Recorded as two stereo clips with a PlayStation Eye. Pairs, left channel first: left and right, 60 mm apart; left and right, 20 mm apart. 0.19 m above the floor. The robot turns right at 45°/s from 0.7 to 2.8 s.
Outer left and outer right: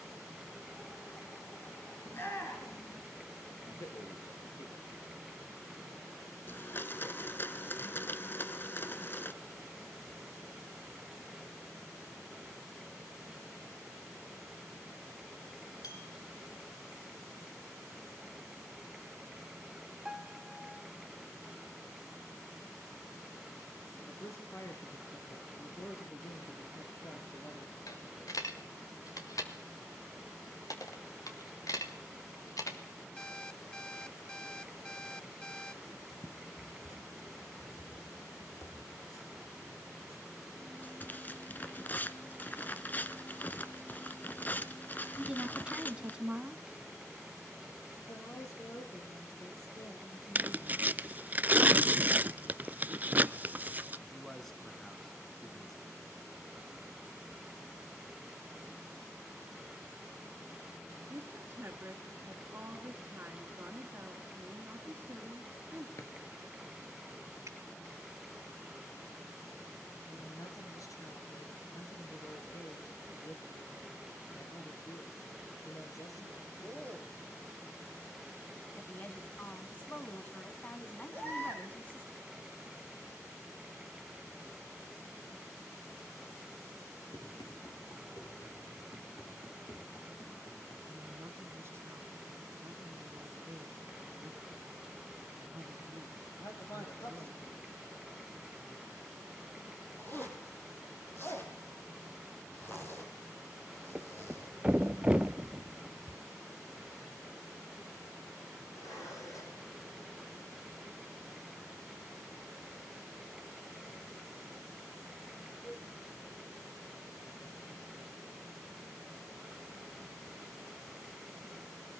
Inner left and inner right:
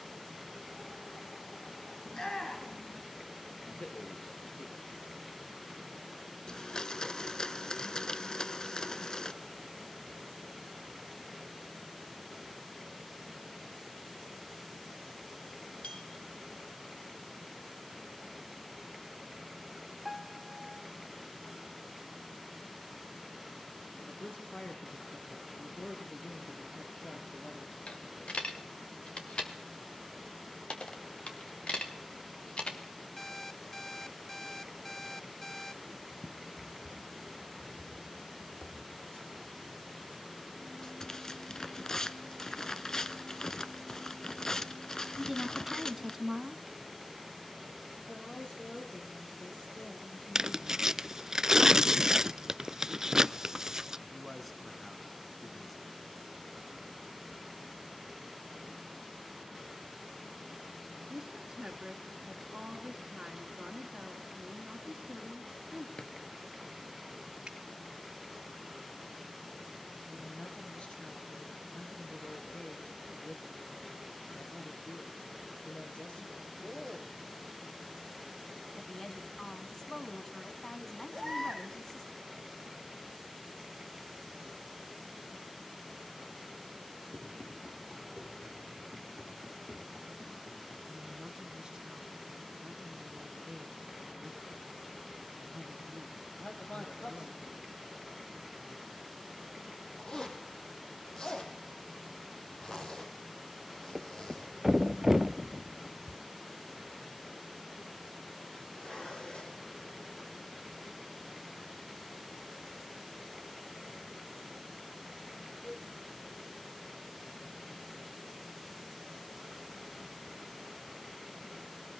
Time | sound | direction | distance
2.0 | a shout | 35° left (ahead or behind) | 3 m
3.6 | a man speaking | 60° left (ahead or behind) | 4 m
6.5 | a blender | 40° left (ahead or behind) | 0.8 m
15.8 | a bell | 70° left (ahead or behind) | 6.5 m
20.1 | a piano | 10° right (ahead or behind) | 0.9 m
24.1 | a man speaking | 55° left (ahead or behind) | 3 m
27.9 | a dropped coin | 65° left (ahead or behind) | 3.5 m
33.2 | an alarm clock | 15° left (ahead or behind) | 0.8 m
35.8 | writing | 70° left (ahead or behind) | 3 m
40.6 | tearing paper | 30° left (ahead or behind) | 1.2 m
45.2 | a woman speaking | 15° right (ahead or behind) | 2 m
48.1 | a woman speaking | 65° left (ahead or behind) | 6.5 m
50.4 | tearing paper | 30° right (ahead or behind) | 0.5 m
54.1 | a man speaking | 5° left (ahead or behind) | 1.5 m
61.1 | a woman speaking | 30° right (ahead or behind) | 2 m
66.0 | a drawer | 55° left (ahead or behind) | 1.3 m
67.5 | a finger snap | 50° right (ahead or behind) | 2.5 m
70.1 | a woman speaking | 65° left (ahead or behind) | 2.5 m
76.6 | a man speaking | 25° left (ahead or behind) | 6.5 m
78.8 | a woman speaking | 25° left (ahead or behind) | 1.4 m
81.1 | a baby crying | 30° left (ahead or behind) | 5 m
87.1 | running footsteps | 75° left (ahead or behind) | 7.5 m
90.9 | a woman speaking | 40° right (ahead or behind) | 2 m
96.4 | a man speaking | 65° left (ahead or behind) | 5 m
100.0 | a zipper | 35° left (ahead or behind) | 5 m
104.0 | a thud | 15° right (ahead or behind) | 0.7 m
108.7 | dishes clattering | 60° left (ahead or behind) | 7 m
115.6 | a flute | 50° left (ahead or behind) | 2 m